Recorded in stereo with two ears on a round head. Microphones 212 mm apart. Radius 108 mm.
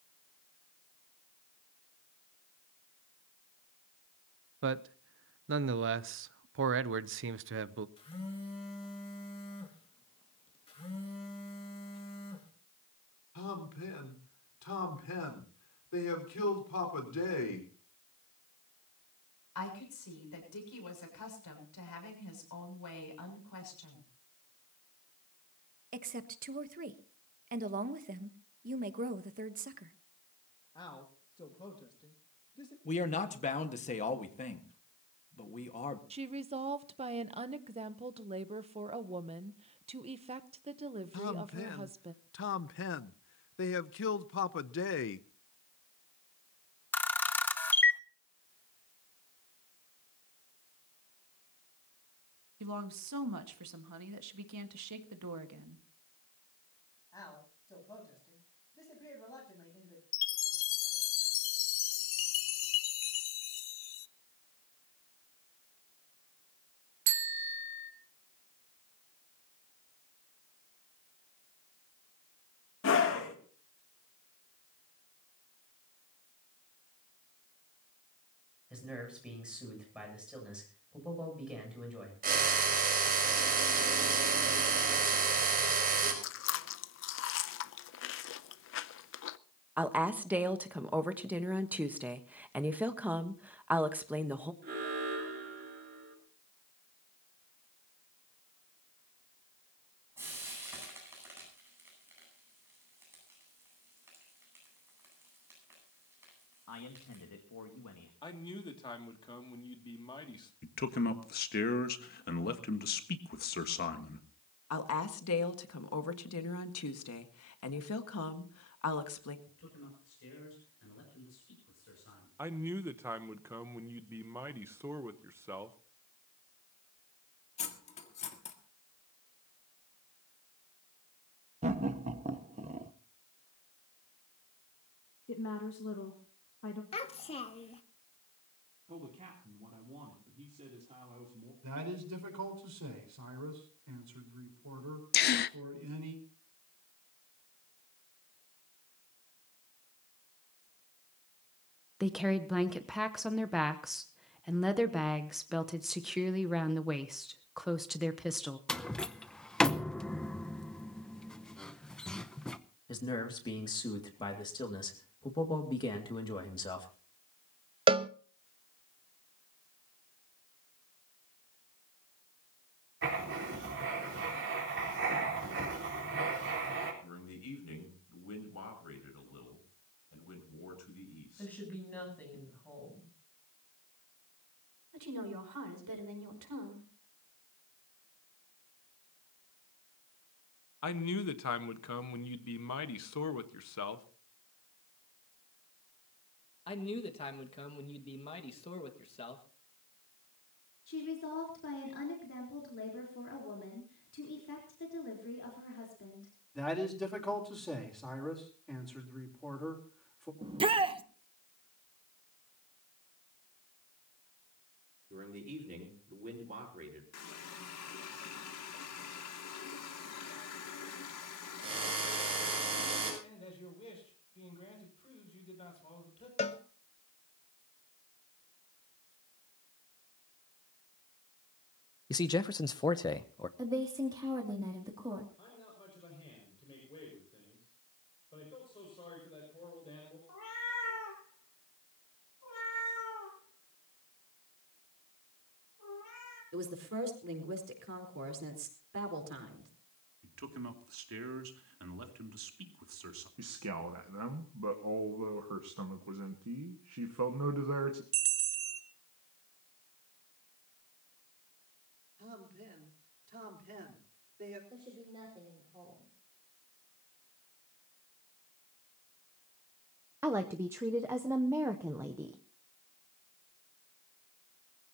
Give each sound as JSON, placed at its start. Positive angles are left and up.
{"t": 4.6, "sound": "a man speaking", "side_deg": -55, "distance_m": 0.7}
{"t": 8.0, "sound": "a phone buzzing", "side_deg": 20, "distance_m": 2.0}
{"t": 13.3, "sound": "a man speaking", "side_deg": 85, "distance_m": 4.5}
{"t": 19.6, "sound": "a woman speaking", "side_deg": 80, "distance_m": 7.0}
{"t": 25.9, "sound": "a woman speaking", "side_deg": -35, "distance_m": 1.0}
{"t": 30.8, "sound": "a man speaking", "side_deg": 20, "distance_m": 2.0}
{"t": 32.9, "sound": "a man speaking", "side_deg": 30, "distance_m": 1.6}
{"t": 36.1, "sound": "a woman speaking", "side_deg": -25, "distance_m": 0.9}
{"t": 41.1, "sound": "a man speaking", "side_deg": 50, "distance_m": 0.6}
{"t": 46.9, "sound": "a camera shutter", "side_deg": 10, "distance_m": 0.5}
{"t": 52.6, "sound": "a woman speaking", "side_deg": -80, "distance_m": 1.7}
{"t": 57.1, "sound": "a man speaking", "side_deg": 15, "distance_m": 9.5}
{"t": 60.1, "sound": "a chime", "side_deg": 60, "distance_m": 0.5}
{"t": 67.1, "sound": "a bicycle bell", "side_deg": -80, "distance_m": 3.0}
{"t": 72.8, "sound": "a scream", "side_deg": 60, "distance_m": 2.5}
{"t": 78.7, "sound": "a man speaking", "side_deg": -5, "distance_m": 8.0}
{"t": 82.2, "sound": "a drill", "side_deg": -40, "distance_m": 4.5}
{"t": 86.2, "sound": "chewing", "side_deg": 55, "distance_m": 0.6}
{"t": 89.8, "sound": "a woman speaking", "side_deg": -5, "distance_m": 1.2}
{"t": 94.6, "sound": "an alarm", "side_deg": -40, "distance_m": 5.0}
{"t": 100.2, "sound": "frying", "side_deg": -10, "distance_m": 10.0}
{"t": 106.7, "sound": "a man speaking", "side_deg": 85, "distance_m": 1.8}
{"t": 108.2, "sound": "a man speaking", "side_deg": 20, "distance_m": 2.5}
{"t": 110.6, "sound": "a man speaking", "side_deg": 40, "distance_m": 1.5}
{"t": 114.7, "sound": "a woman speaking", "side_deg": 65, "distance_m": 1.7}
{"t": 119.5, "sound": "a man speaking", "side_deg": 65, "distance_m": 7.0}
{"t": 122.4, "sound": "a man speaking", "side_deg": -10, "distance_m": 0.9}
{"t": 127.6, "sound": "cutlery clinking", "side_deg": 30, "distance_m": 1.6}
{"t": 131.6, "sound": "laughter", "side_deg": -30, "distance_m": 0.9}
{"t": 135.3, "sound": "a woman speaking", "side_deg": 50, "distance_m": 1.7}
{"t": 136.9, "sound": "a child speaking", "side_deg": 25, "distance_m": 1.0}
{"t": 138.9, "sound": "a man speaking", "side_deg": -30, "distance_m": 3.0}
{"t": 141.6, "sound": "a man speaking", "side_deg": -85, "distance_m": 4.5}
{"t": 145.1, "sound": "a gasp", "side_deg": 45, "distance_m": 0.5}
{"t": 152.0, "sound": "a woman speaking", "side_deg": 0, "distance_m": 0.9}
{"t": 158.7, "sound": "a door slam", "side_deg": 5, "distance_m": 0.6}
{"t": 162.9, "sound": "a man speaking", "side_deg": 20, "distance_m": 2.0}
{"t": 167.9, "sound": "a cowbell", "side_deg": -25, "distance_m": 0.6}
{"t": 173.0, "sound": "writing", "side_deg": -55, "distance_m": 4.0}
{"t": 177.0, "sound": "a man speaking", "side_deg": 75, "distance_m": 6.5}
{"t": 181.4, "sound": "a woman speaking", "side_deg": 5, "distance_m": 9.0}
{"t": 184.9, "sound": "a woman speaking", "side_deg": -80, "distance_m": 5.0}
{"t": 190.8, "sound": "a man speaking", "side_deg": 75, "distance_m": 1.3}
{"t": 196.7, "sound": "a man speaking", "side_deg": 25, "distance_m": 1.8}
{"t": 200.9, "sound": "a woman speaking", "side_deg": 60, "distance_m": 4.0}
{"t": 206.6, "sound": "a man speaking", "side_deg": 0, "distance_m": 3.5}
{"t": 210.4, "sound": "a shout", "side_deg": -25, "distance_m": 1.0}
{"t": 215.1, "sound": "a man speaking", "side_deg": -35, "distance_m": 4.5}
{"t": 217.1, "sound": "a running tap", "side_deg": 70, "distance_m": 2.5}
{"t": 221.6, "sound": "a drill", "side_deg": -25, "distance_m": 7.5}
{"t": 223.2, "sound": "a man speaking", "side_deg": 25, "distance_m": 7.0}
{"t": 226.4, "sound": "a cowbell", "side_deg": 25, "distance_m": 0.8}
{"t": 232.1, "sound": "a man speaking", "side_deg": 15, "distance_m": 0.7}
{"t": 233.6, "sound": "a woman speaking", "side_deg": -15, "distance_m": 2.5}
{"t": 235.4, "sound": "a man speaking", "side_deg": 25, "distance_m": 5.5}
{"t": 240.3, "sound": "a cat meowing", "side_deg": 70, "distance_m": 7.5}
{"t": 246.5, "sound": "a woman speaking", "side_deg": -55, "distance_m": 4.0}
{"t": 250.2, "sound": "a man speaking", "side_deg": -65, "distance_m": 2.5}
{"t": 253.4, "sound": "a man speaking", "side_deg": -70, "distance_m": 1.5}
{"t": 258.1, "sound": "a bell", "side_deg": -60, "distance_m": 1.3}
{"t": 262.2, "sound": "a man speaking", "side_deg": -35, "distance_m": 4.0}
{"t": 264.7, "sound": "a woman speaking", "side_deg": -20, "distance_m": 4.5}
{"t": 270.2, "sound": "a woman speaking", "side_deg": -10, "distance_m": 0.7}